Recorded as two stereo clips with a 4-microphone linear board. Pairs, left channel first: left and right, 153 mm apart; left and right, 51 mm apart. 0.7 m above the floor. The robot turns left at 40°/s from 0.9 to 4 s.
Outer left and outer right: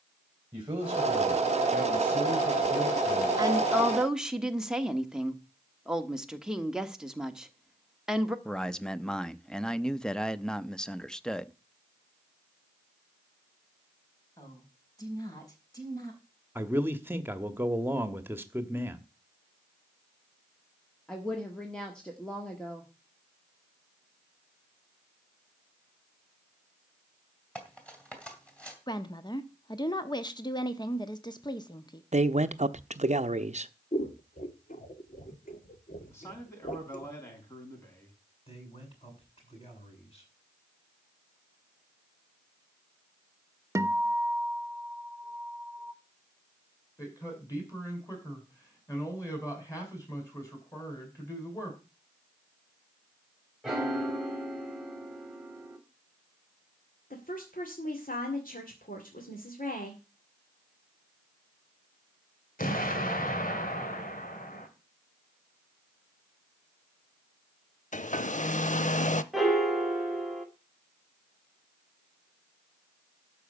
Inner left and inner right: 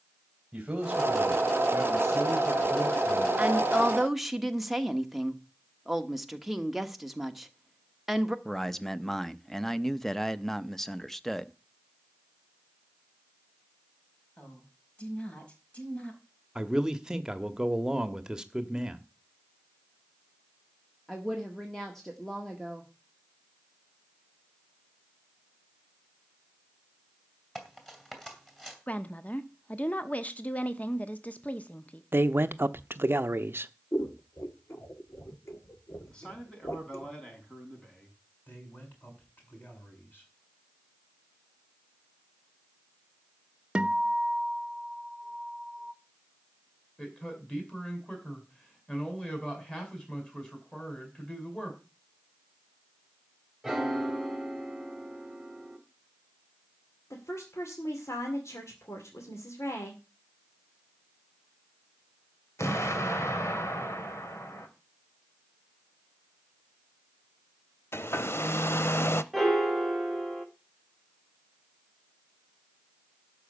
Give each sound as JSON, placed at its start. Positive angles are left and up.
{"t": 0.5, "sound": "a man speaking", "azimuth_deg": -35, "distance_m": 2.5}
{"t": 3.4, "sound": "a woman speaking", "side_deg": -25, "distance_m": 1.2}
{"t": 8.4, "sound": "a man speaking", "side_deg": 5, "distance_m": 0.6}
{"t": 14.4, "sound": "a woman speaking", "side_deg": 25, "distance_m": 5.0}
{"t": 16.6, "sound": "a man speaking", "side_deg": -15, "distance_m": 1.3}
{"t": 21.1, "sound": "a woman speaking", "side_deg": 5, "distance_m": 1.7}
{"t": 27.6, "sound": "cutlery clinking", "side_deg": 5, "distance_m": 3.0}
{"t": 28.9, "sound": "a woman speaking", "side_deg": 30, "distance_m": 0.9}
{"t": 32.1, "sound": "a man speaking", "side_deg": -50, "distance_m": 0.7}
{"t": 33.9, "sound": "scissors", "side_deg": 60, "distance_m": 1.9}
{"t": 36.1, "sound": "a man speaking", "side_deg": 15, "distance_m": 5.0}
{"t": 38.5, "sound": "a man speaking", "side_deg": 40, "distance_m": 7.5}
{"t": 43.8, "sound": "a guitar", "side_deg": -20, "distance_m": 0.5}
{"t": 47.0, "sound": "a man speaking", "side_deg": 20, "distance_m": 6.0}
{"t": 53.6, "sound": "a piano", "side_deg": -5, "distance_m": 1.9}
{"t": 57.1, "sound": "a woman speaking", "side_deg": 65, "distance_m": 2.5}
{"t": 62.6, "sound": "an explosion", "side_deg": 65, "distance_m": 2.0}
{"t": 67.9, "sound": "a hair dryer", "side_deg": 55, "distance_m": 0.6}
{"t": 69.3, "sound": "a piano", "side_deg": 0, "distance_m": 1.8}